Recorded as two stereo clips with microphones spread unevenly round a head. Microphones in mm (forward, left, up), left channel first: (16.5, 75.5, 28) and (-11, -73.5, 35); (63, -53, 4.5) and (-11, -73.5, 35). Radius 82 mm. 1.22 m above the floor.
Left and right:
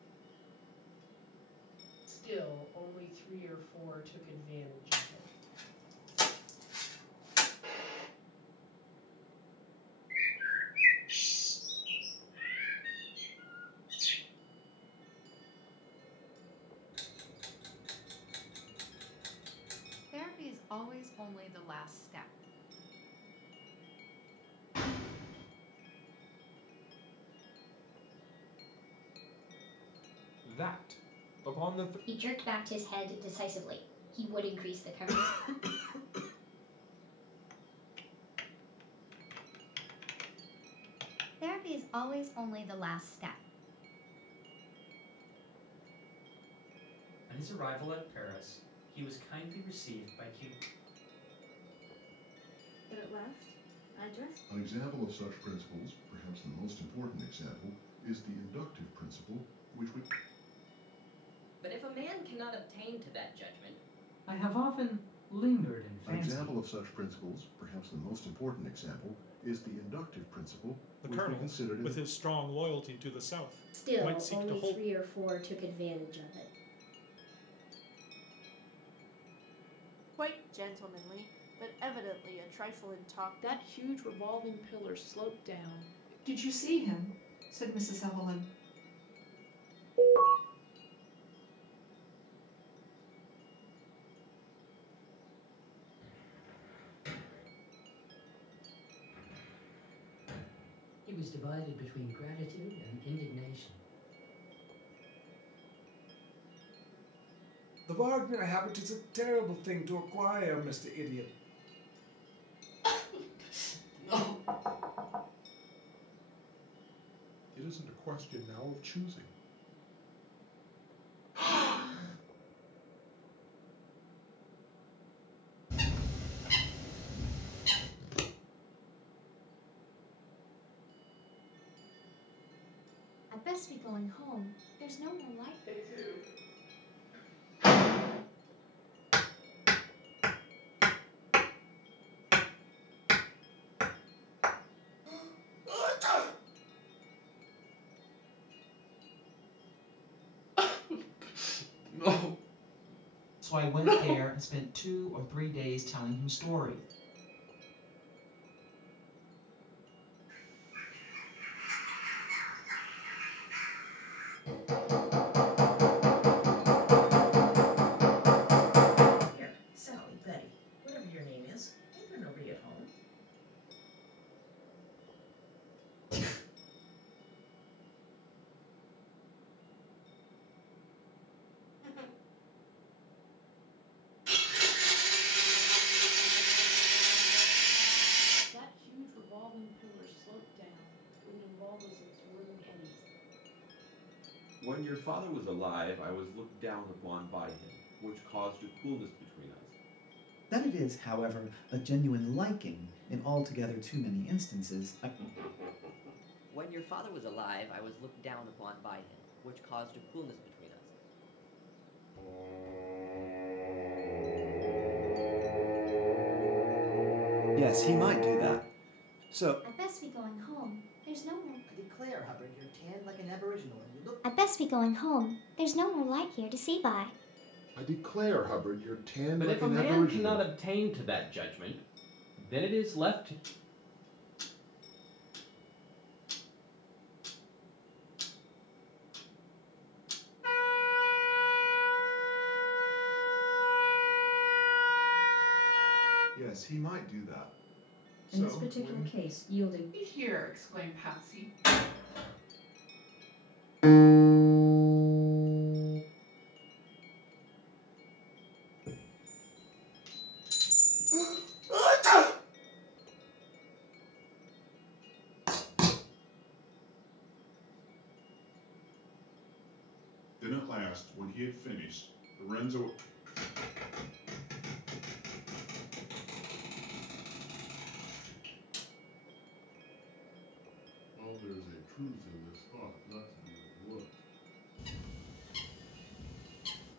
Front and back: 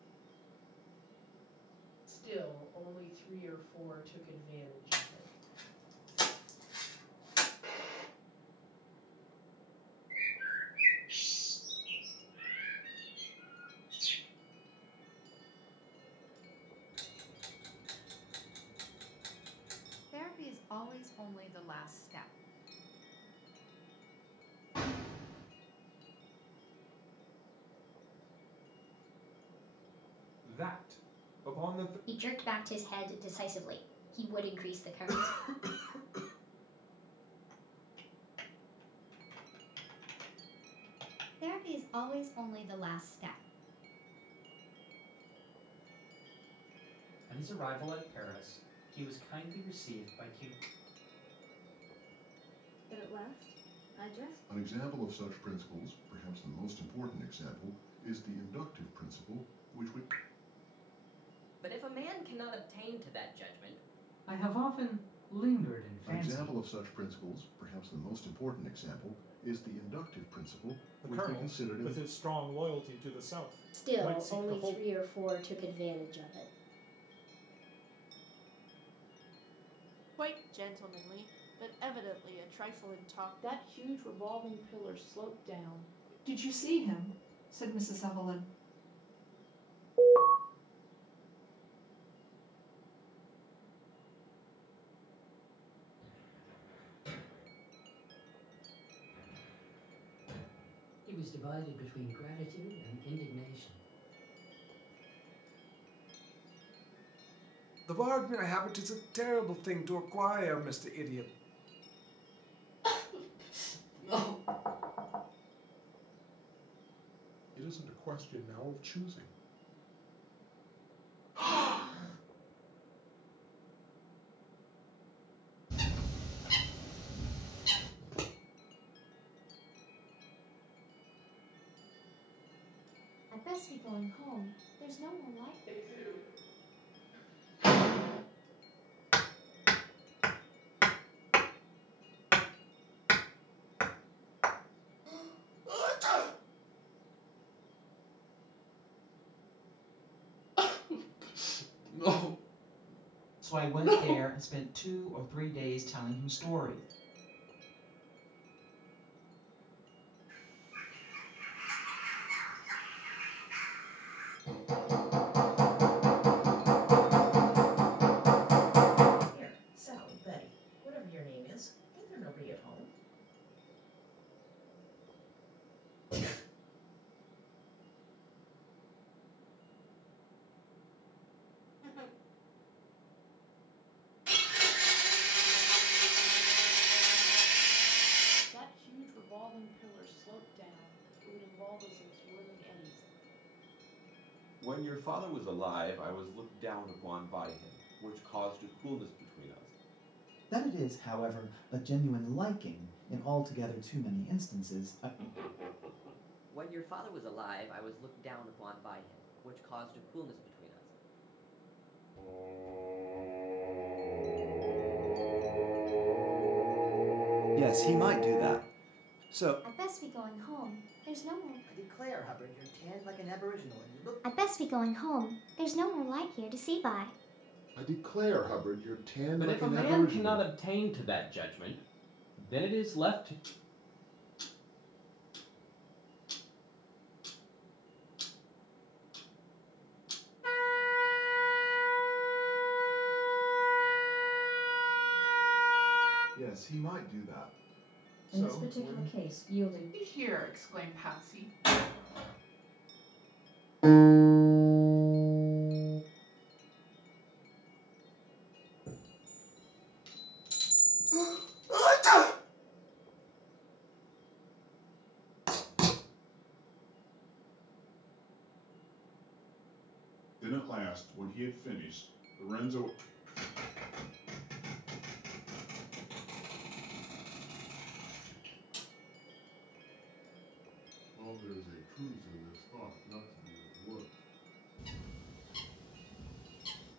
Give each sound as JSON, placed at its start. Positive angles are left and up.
{"t": 2.1, "sound": "a woman speaking", "azimuth_deg": 40, "distance_m": 3.5}
{"t": 4.9, "sound": "breathing", "azimuth_deg": 15, "distance_m": 0.9}
{"t": 7.6, "sound": "a drawer", "azimuth_deg": -40, "distance_m": 1.7}
{"t": 10.1, "sound": "a bird", "azimuth_deg": 80, "distance_m": 1.5}
{"t": 16.9, "sound": "ticking", "azimuth_deg": -175, "distance_m": 0.9}
{"t": 20.1, "sound": "a woman speaking", "azimuth_deg": -15, "distance_m": 0.8}
{"t": 24.8, "sound": "an explosion", "azimuth_deg": 45, "distance_m": 2.0}
{"t": 30.4, "sound": "a man speaking", "azimuth_deg": 120, "distance_m": 0.8}
{"t": 32.1, "sound": "a woman speaking", "azimuth_deg": -40, "distance_m": 1.4}
{"t": 35.1, "sound": "a cough", "azimuth_deg": 45, "distance_m": 0.9}
{"t": 37.5, "sound": "typing on a keyboard", "azimuth_deg": 60, "distance_m": 0.6}
{"t": 41.4, "sound": "a woman speaking", "azimuth_deg": 175, "distance_m": 0.7}
{"t": 47.3, "sound": "a man speaking", "azimuth_deg": 60, "distance_m": 2.5}
{"t": 50.6, "sound": "a finger snap", "azimuth_deg": 70, "distance_m": 2.5}
{"t": 52.9, "sound": "a woman speaking", "azimuth_deg": 45, "distance_m": 3.0}
{"t": 54.5, "sound": "a man speaking", "azimuth_deg": -115, "distance_m": 1.6}
{"t": 60.1, "sound": "dripping", "azimuth_deg": -140, "distance_m": 0.9}
{"t": 61.6, "sound": "a man speaking", "azimuth_deg": -100, "distance_m": 1.4}
{"t": 64.3, "sound": "a man speaking", "azimuth_deg": 20, "distance_m": 1.8}
{"t": 66.1, "sound": "a man speaking", "azimuth_deg": 10, "distance_m": 1.2}
{"t": 71.0, "sound": "a man speaking", "azimuth_deg": 130, "distance_m": 0.5}
{"t": 73.7, "sound": "a woman speaking", "azimuth_deg": -135, "distance_m": 0.9}
{"t": 80.2, "sound": "a woman speaking", "azimuth_deg": -155, "distance_m": 0.5}
{"t": 83.4, "sound": "a woman speaking", "azimuth_deg": 105, "distance_m": 0.6}
{"t": 86.2, "sound": "a woman speaking", "azimuth_deg": 45, "distance_m": 2.0}
{"t": 90.0, "sound": "an alarm", "azimuth_deg": -90, "distance_m": 1.2}
{"t": 96.0, "sound": "a cupboard door", "azimuth_deg": 50, "distance_m": 1.0}
{"t": 101.1, "sound": "a man speaking", "azimuth_deg": 35, "distance_m": 3.5}
{"t": 107.9, "sound": "a man speaking", "azimuth_deg": -65, "distance_m": 1.1}
{"t": 112.8, "sound": "crying", "azimuth_deg": 35, "distance_m": 3.0}
{"t": 114.5, "sound": "knocking", "azimuth_deg": -15, "distance_m": 0.7}
{"t": 117.6, "sound": "a man speaking", "azimuth_deg": -155, "distance_m": 0.9}
{"t": 121.3, "sound": "a gasp", "azimuth_deg": 70, "distance_m": 2.5}
{"t": 125.7, "sound": "a bird", "azimuth_deg": 15, "distance_m": 1.1}
{"t": 128.0, "sound": "scissors", "azimuth_deg": 90, "distance_m": 0.6}
{"t": 133.3, "sound": "a woman speaking", "azimuth_deg": 65, "distance_m": 1.0}
{"t": 135.7, "sound": "a door slam", "azimuth_deg": 15, "distance_m": 1.4}
{"t": 139.1, "sound": "hammering", "azimuth_deg": -60, "distance_m": 1.6}
{"t": 145.1, "sound": "a sneeze", "azimuth_deg": -150, "distance_m": 1.0}
{"t": 150.6, "sound": "crying", "azimuth_deg": -5, "distance_m": 0.8}
{"t": 153.4, "sound": "a woman speaking", "azimuth_deg": 35, "distance_m": 3.5}
{"t": 160.3, "sound": "a bird", "azimuth_deg": -90, "distance_m": 2.0}
{"t": 164.5, "sound": "hammering", "azimuth_deg": 45, "distance_m": 1.5}
{"t": 169.3, "sound": "a woman speaking", "azimuth_deg": 65, "distance_m": 3.0}
{"t": 176.1, "sound": "breathing", "azimuth_deg": 65, "distance_m": 2.5}
{"t": 181.8, "sound": "a giggle", "azimuth_deg": 30, "distance_m": 2.5}
{"t": 184.3, "sound": "a blender", "azimuth_deg": -100, "distance_m": 2.0}
{"t": 188.5, "sound": "a woman speaking", "azimuth_deg": -70, "distance_m": 2.0}
{"t": 194.6, "sound": "a man speaking", "azimuth_deg": -135, "distance_m": 1.7}
{"t": 200.5, "sound": "a man speaking", "azimuth_deg": 40, "distance_m": 0.9}
{"t": 205.2, "sound": "laughter", "azimuth_deg": -70, "distance_m": 1.5}
{"t": 206.5, "sound": "a man speaking", "azimuth_deg": 85, "distance_m": 0.6}
{"t": 212.2, "sound": "singing", "azimuth_deg": 70, "distance_m": 2.5}
{"t": 217.6, "sound": "a man speaking", "azimuth_deg": -155, "distance_m": 0.5}
{"t": 219.6, "sound": "a woman speaking", "azimuth_deg": -115, "distance_m": 1.3}
{"t": 221.7, "sound": "a man speaking", "azimuth_deg": -45, "distance_m": 1.6}
{"t": 224.2, "sound": "a woman speaking", "azimuth_deg": 65, "distance_m": 0.5}
{"t": 227.8, "sound": "a man speaking", "azimuth_deg": -155, "distance_m": 0.6}
{"t": 229.4, "sound": "a man speaking", "azimuth_deg": -15, "distance_m": 0.7}
{"t": 233.4, "sound": "ticking", "azimuth_deg": 10, "distance_m": 1.0}
{"t": 240.4, "sound": "a trumpet", "azimuth_deg": 25, "distance_m": 2.5}
{"t": 246.3, "sound": "a man speaking", "azimuth_deg": 70, "distance_m": 1.3}
{"t": 248.3, "sound": "a woman speaking", "azimuth_deg": 55, "distance_m": 0.9}
{"t": 249.9, "sound": "a woman speaking", "azimuth_deg": -125, "distance_m": 1.7}
{"t": 251.6, "sound": "a door slam", "azimuth_deg": 45, "distance_m": 2.0}
{"t": 253.8, "sound": "a guitar", "azimuth_deg": 60, "distance_m": 1.1}
{"t": 258.9, "sound": "a chime", "azimuth_deg": 10, "distance_m": 1.3}
{"t": 261.1, "sound": "a sneeze", "azimuth_deg": -30, "distance_m": 1.0}
{"t": 265.5, "sound": "writing", "azimuth_deg": -160, "distance_m": 0.9}
{"t": 270.4, "sound": "a man speaking", "azimuth_deg": 60, "distance_m": 2.5}
{"t": 273.0, "sound": "a zipper", "azimuth_deg": 55, "distance_m": 2.5}
{"t": 278.7, "sound": "a snare drum", "azimuth_deg": 40, "distance_m": 3.0}
{"t": 281.1, "sound": "a man speaking", "azimuth_deg": 55, "distance_m": 3.0}
{"t": 284.8, "sound": "a bird", "azimuth_deg": 40, "distance_m": 0.5}